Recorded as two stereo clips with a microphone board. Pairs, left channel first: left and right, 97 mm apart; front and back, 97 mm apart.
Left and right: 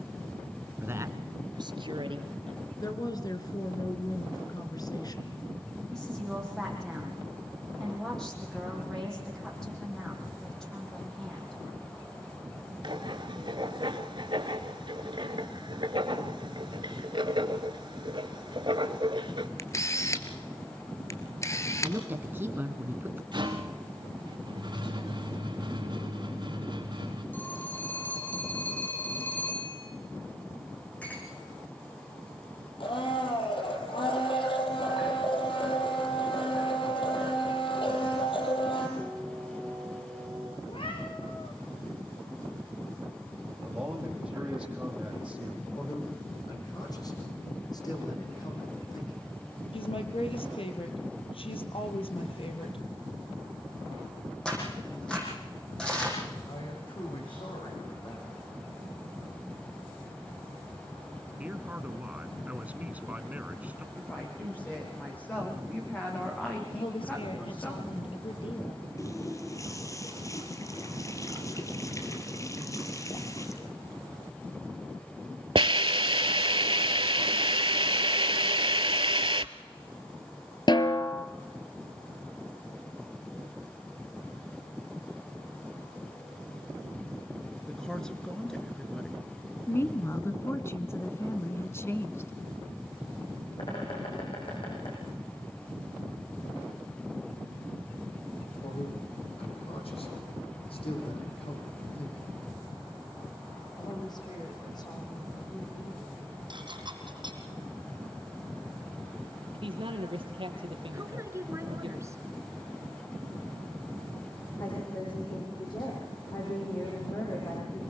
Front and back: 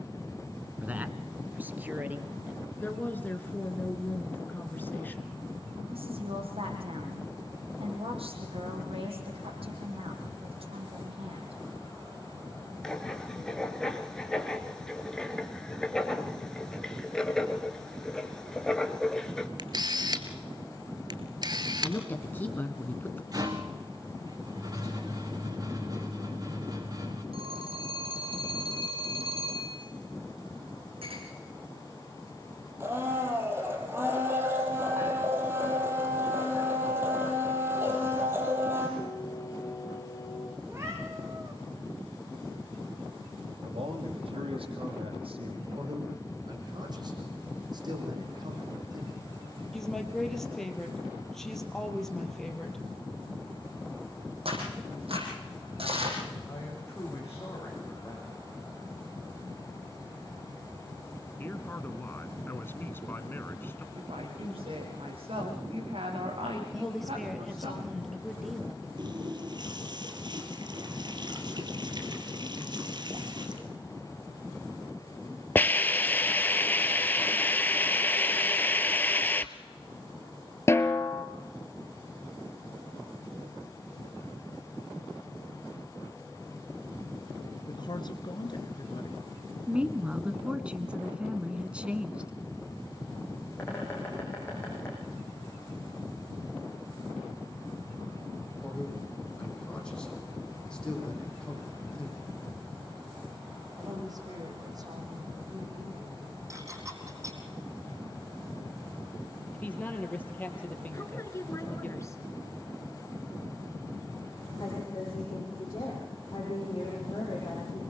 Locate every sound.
0.8 s a man speaking: 130° right, 1.1 m; by 2.7 s 110° right, 3.5 m
2.8 s a woman speaking: 65° left, 2 m
5.9 s a woman speaking: 175° left, 7 m
12.8 s writing: 80° right, 1.3 m
19.6 s a camera shutter: 145° left, 1.5 m
21.8 s a woman speaking: 45° right, 1.5 m
23.3 s a rattle: 130° right, 3.5 m
27.3 s a phone ringing: 165° left, 4 m
31.0 s a clink: 165° left, 5.5 m
32.8 s a blender: 115° left, 4 m
39.0 s singing: 5° right, 2 m
40.7 s a cat meowing: 120° left, 3.5 m
43.6 s a man speaking: 170° right, 6.5 m
45.7 s a man speaking: 140° left, 8 m
49.7 s a woman speaking: 85° left, 3.5 m
54.5 s tearing paper: 170° left, 7.5 m
56.5 s a man speaking: 65° left, 9 m
61.4 s a man speaking: 35° right, 1.3 m
64.0 s a woman speaking: 165° left, 8 m
66.7 s a woman speaking: 90° left, 3 m
69.0 s a running tap: 145° left, 2.5 m
75.5 s a hiss: 70° right, 0.7 m
80.7 s a snare drum: 60° left, 1.2 m
87.7 s a woman speaking: 10° left, 1.9 m
89.7 s a woman speaking: 115° left, 1.2 m
93.6 s a bird: 70° left, 8 m
98.6 s a man speaking: 80° left, 7 m
103.8 s a woman speaking: 135° left, 6.5 m
106.5 s dishes clattering: 125° right, 4 m
109.5 s a man speaking: 70° right, 3.5 m
110.9 s a woman speaking: 45° right, 2.5 m
114.6 s a woman speaking: 55° left, 7 m